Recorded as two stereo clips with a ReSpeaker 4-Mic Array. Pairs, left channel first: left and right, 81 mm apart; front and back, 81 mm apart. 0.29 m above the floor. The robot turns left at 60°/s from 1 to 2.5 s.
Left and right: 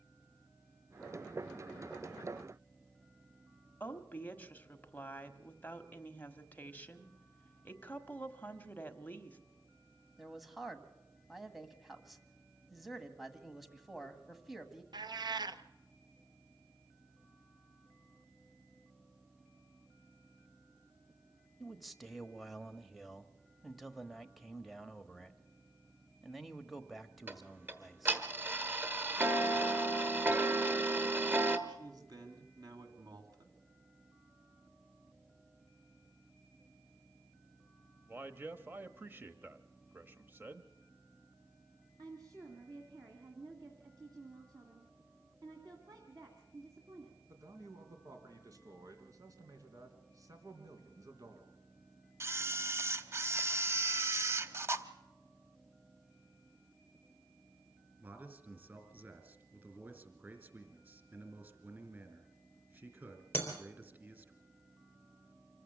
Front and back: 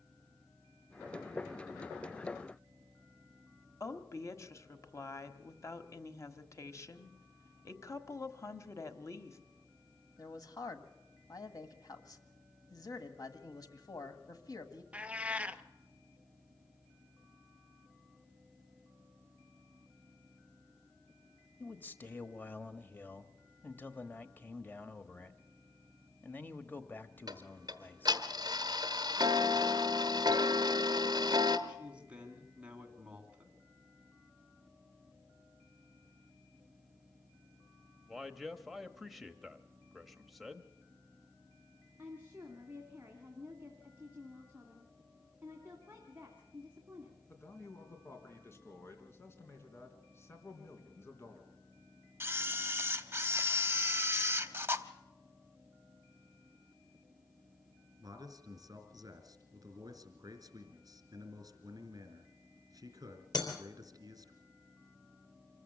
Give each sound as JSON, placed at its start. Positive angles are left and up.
{"t": 3.8, "sound": "a woman speaking", "azimuth_deg": 30, "distance_m": 1.3}
{"t": 10.2, "sound": "a man speaking", "azimuth_deg": 0, "distance_m": 1.6}
{"t": 14.9, "sound": "a cat meowing", "azimuth_deg": -105, "distance_m": 0.7}
{"t": 21.6, "sound": "a man speaking", "azimuth_deg": 0, "distance_m": 1.1}
{"t": 27.3, "sound": "ticking", "azimuth_deg": -150, "distance_m": 1.2}
{"t": 31.7, "sound": "a man speaking", "azimuth_deg": -105, "distance_m": 3.0}
{"t": 38.1, "sound": "a man speaking", "azimuth_deg": -90, "distance_m": 0.9}
{"t": 42.0, "sound": "a woman speaking", "azimuth_deg": -115, "distance_m": 2.5}
{"t": 47.3, "sound": "a man speaking", "azimuth_deg": -55, "distance_m": 3.5}
{"t": 52.2, "sound": "a camera shutter", "azimuth_deg": -130, "distance_m": 0.9}
{"t": 58.0, "sound": "a man speaking", "azimuth_deg": -150, "distance_m": 3.0}
{"t": 63.3, "sound": "breaking glass", "azimuth_deg": 30, "distance_m": 3.5}